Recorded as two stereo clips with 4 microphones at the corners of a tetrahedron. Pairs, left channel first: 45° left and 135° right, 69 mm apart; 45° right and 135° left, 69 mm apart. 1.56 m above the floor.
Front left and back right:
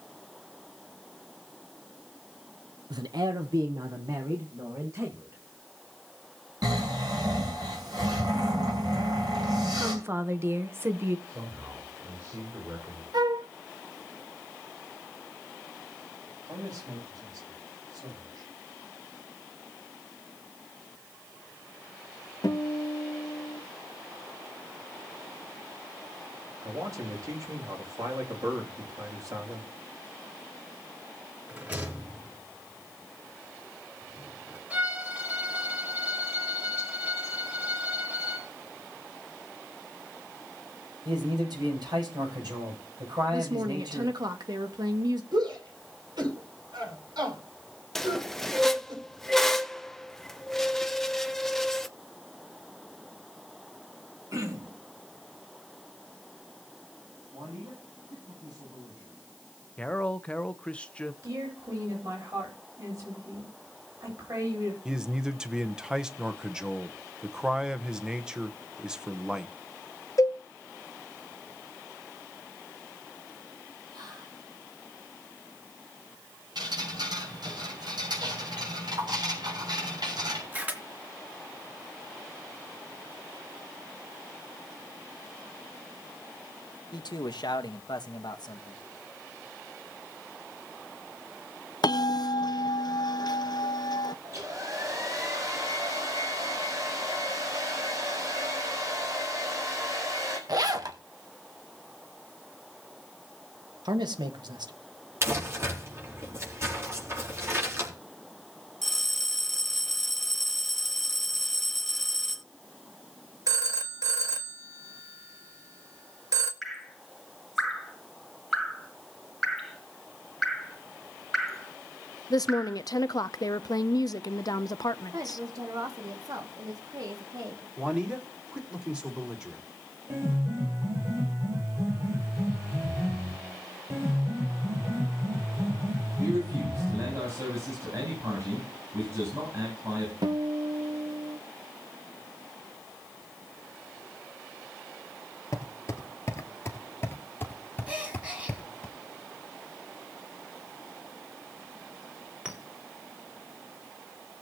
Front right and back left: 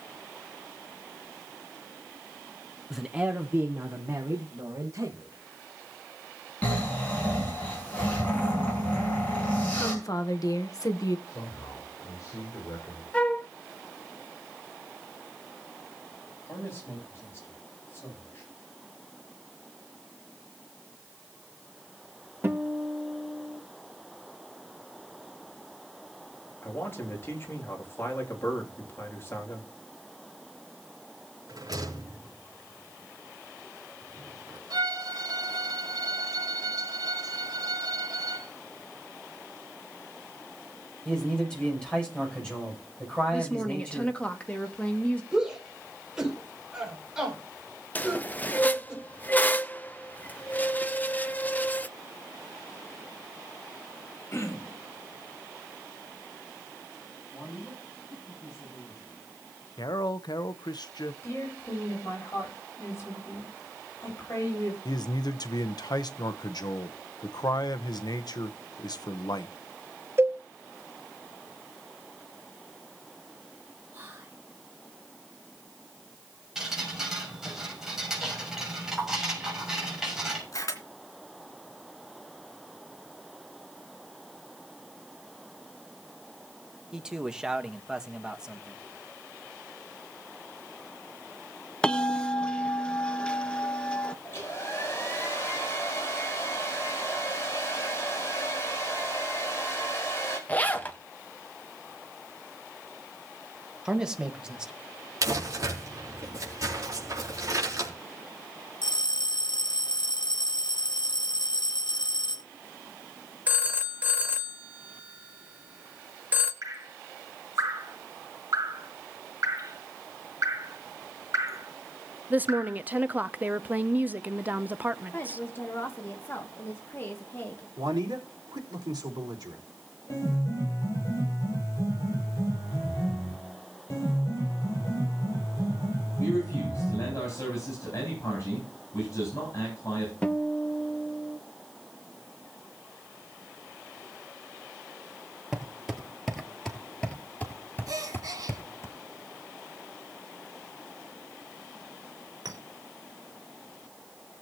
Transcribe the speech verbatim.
with an air of being neither married nor entangled. "Come, father dear," said Beauty. Somehow we seem to reckon Ernest noticed instinct so much. "I want him to teach me how to fly like a bird," replied Usanga. He is neither to be enticed nor cajoled. The cry this of his morning nature... at ten o'clock they were playing music. Carol, Carol, Christian. "Dear queen of my heart," answered he, "I pray you..." He is neither to be enticed nor cajoled. The cry of his nature is for light. He too was shouting and fussing about something. Harness Mapleton's. This morning at ten o'clock they were playing music in Madame's apartment. French was generosity itself, and his praise a pig. "Juanita, quit looking so belligerent." "We refuse to lend our services to any party which does not act by a..."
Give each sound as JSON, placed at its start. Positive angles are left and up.
{"t": 2.9, "sound": "a man speaking", "azimuth_deg": -135, "distance_m": 0.6}
{"t": 6.6, "sound": "snoring", "azimuth_deg": -115, "distance_m": 6.5}
{"t": 9.7, "sound": "a woman speaking", "azimuth_deg": -80, "distance_m": 1.1}
{"t": 11.3, "sound": "a man speaking", "azimuth_deg": -85, "distance_m": 5.0}
{"t": 13.1, "sound": "a flute", "azimuth_deg": -115, "distance_m": 0.8}
{"t": 16.5, "sound": "a man speaking", "azimuth_deg": -100, "distance_m": 9.0}
{"t": 22.4, "sound": "a guitar", "azimuth_deg": 80, "distance_m": 1.9}
{"t": 26.6, "sound": "a man speaking", "azimuth_deg": -100, "distance_m": 3.0}
{"t": 31.5, "sound": "a rattle", "azimuth_deg": 165, "distance_m": 5.0}
{"t": 34.7, "sound": "a violin", "azimuth_deg": 160, "distance_m": 6.0}
{"t": 41.0, "sound": "a man speaking", "azimuth_deg": -120, "distance_m": 8.0}
{"t": 43.3, "sound": "a woman speaking", "azimuth_deg": -115, "distance_m": 2.0}
{"t": 45.3, "sound": "a shout", "azimuth_deg": -140, "distance_m": 7.0}
{"t": 48.0, "sound": "a squeak", "azimuth_deg": -30, "distance_m": 0.6}
{"t": 54.3, "sound": "throat clearing", "azimuth_deg": -90, "distance_m": 3.0}
{"t": 57.3, "sound": "a man speaking", "azimuth_deg": -110, "distance_m": 8.5}
{"t": 59.8, "sound": "a man speaking", "azimuth_deg": -30, "distance_m": 0.9}
{"t": 61.2, "sound": "a woman speaking", "azimuth_deg": -95, "distance_m": 8.5}
{"t": 64.8, "sound": "a man speaking", "azimuth_deg": -55, "distance_m": 1.0}
{"t": 70.2, "sound": "a cowbell", "azimuth_deg": 85, "distance_m": 0.8}
{"t": 73.9, "sound": "whispering", "azimuth_deg": -160, "distance_m": 5.5}
{"t": 76.5, "sound": "dripping", "azimuth_deg": -140, "distance_m": 6.5}
{"t": 80.5, "sound": "a camera shutter", "azimuth_deg": -75, "distance_m": 2.5}
{"t": 86.9, "sound": "a man speaking", "azimuth_deg": 55, "distance_m": 1.3}
{"t": 91.8, "sound": "a bell", "azimuth_deg": 30, "distance_m": 0.7}
{"t": 94.2, "sound": "a hair dryer", "azimuth_deg": -95, "distance_m": 4.5}
{"t": 100.5, "sound": "a zipper", "azimuth_deg": -110, "distance_m": 1.3}
{"t": 103.8, "sound": "a man speaking", "azimuth_deg": -145, "distance_m": 1.6}
{"t": 105.2, "sound": "crumpling", "azimuth_deg": 175, "distance_m": 4.0}
{"t": 108.8, "sound": "a bell", "azimuth_deg": -40, "distance_m": 0.5}
{"t": 113.5, "sound": "a phone ringing", "azimuth_deg": -160, "distance_m": 1.6}
{"t": 116.6, "sound": "dripping", "azimuth_deg": 135, "distance_m": 2.0}
{"t": 122.3, "sound": "a woman speaking", "azimuth_deg": 70, "distance_m": 0.6}
{"t": 125.1, "sound": "a woman speaking", "azimuth_deg": -100, "distance_m": 2.5}
{"t": 127.8, "sound": "a man speaking", "azimuth_deg": 155, "distance_m": 4.0}
{"t": 130.1, "sound": "a piano", "azimuth_deg": -85, "distance_m": 7.5}
{"t": 136.2, "sound": "a man speaking", "azimuth_deg": -85, "distance_m": 9.0}
{"t": 140.2, "sound": "a guitar", "azimuth_deg": -115, "distance_m": 0.7}
{"t": 145.5, "sound": "footsteps", "azimuth_deg": 55, "distance_m": 2.0}
{"t": 147.9, "sound": "a gasp", "azimuth_deg": 155, "distance_m": 3.0}
{"t": 152.4, "sound": "a clink", "azimuth_deg": 150, "distance_m": 3.5}